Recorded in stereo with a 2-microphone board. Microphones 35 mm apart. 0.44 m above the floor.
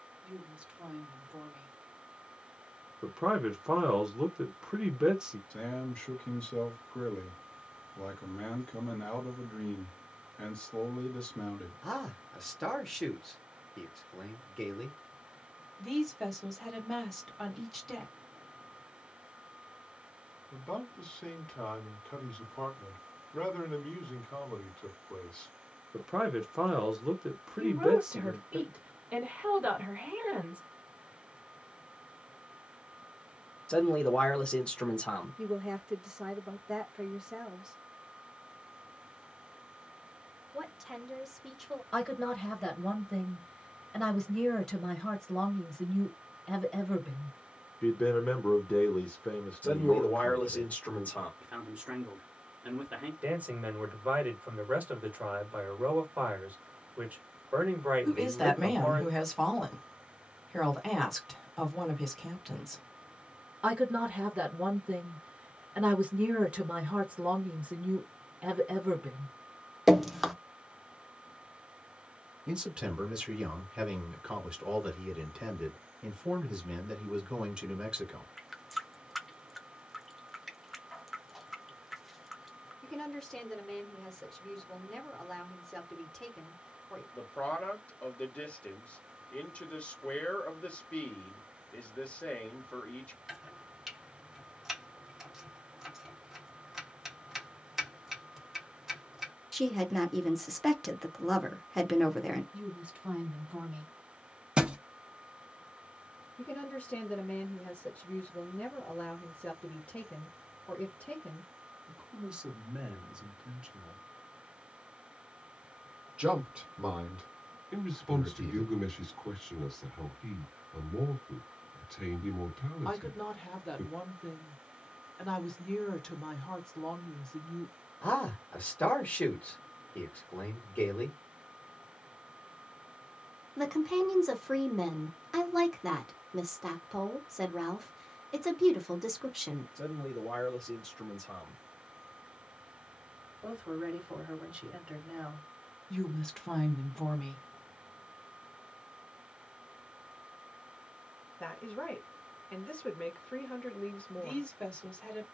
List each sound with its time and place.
0.2 s a woman speaking: 35° right (ahead or behind), 1.4 m
3.0 s a man speaking: 20° right (ahead or behind), 0.7 m
5.5 s a man speaking: 30° left (ahead or behind), 1.1 m
11.8 s a man speaking: 10° left (ahead or behind), 0.9 m
15.8 s a woman speaking: 5° left (ahead or behind), 1.3 m
20.5 s a man speaking: 30° left (ahead or behind), 1.2 m
25.9 s a man speaking: 15° right (ahead or behind), 0.7 m
27.6 s a woman speaking: 45° right (ahead or behind), 1.4 m
33.7 s a man speaking: 30° left (ahead or behind), 0.8 m
35.4 s a woman speaking: 20° right (ahead or behind), 1.0 m
40.5 s a woman speaking: 5° right (ahead or behind), 0.9 m
41.9 s a woman speaking: 15° left (ahead or behind), 1.2 m
47.8 s a man speaking: 35° left (ahead or behind), 0.8 m
49.6 s a man speaking: 50° left (ahead or behind), 1.3 m
51.4 s a man speaking: 35° right (ahead or behind), 1.1 m
53.2 s a man speaking: 50° right (ahead or behind), 1.2 m
58.0 s a woman speaking: 5° left (ahead or behind), 1.3 m
63.6 s a woman speaking: 40° right (ahead or behind), 0.9 m
69.9 s dripping: 5° right (ahead or behind), 0.5 m
72.5 s a man speaking: 25° right (ahead or behind), 1.8 m
78.4 s a running tap: centre (ahead or behind), 0.6 m
82.8 s a woman speaking: 10° left (ahead or behind), 1.3 m
87.1 s a man speaking: 40° left (ahead or behind), 1.1 m
93.3 s chopping: 5° right (ahead or behind), 1.4 m
99.5 s a woman speaking: centre (ahead or behind), 0.8 m
102.5 s a woman speaking: 40° right (ahead or behind), 1.8 m
104.6 s a thud: 30° right (ahead or behind), 0.7 m
106.4 s a woman speaking: 45° left (ahead or behind), 0.9 m
111.9 s a man speaking: 25° right (ahead or behind), 1.3 m
116.2 s a man speaking: 30° right (ahead or behind), 1.8 m
117.7 s a man speaking: 10° left (ahead or behind), 1.5 m
122.8 s a woman speaking: 20° left (ahead or behind), 0.9 m
128.0 s a man speaking: 55° left (ahead or behind), 1.2 m
133.6 s a woman speaking: centre (ahead or behind), 0.8 m
139.8 s a man speaking: 15° left (ahead or behind), 1.3 m
143.4 s a woman speaking: 35° right (ahead or behind), 1.7 m
145.9 s a woman speaking: 15° left (ahead or behind), 1.1 m
151.4 s a woman speaking: 35° left (ahead or behind), 1.0 m
154.2 s a woman speaking: 35° left (ahead or behind), 1.7 m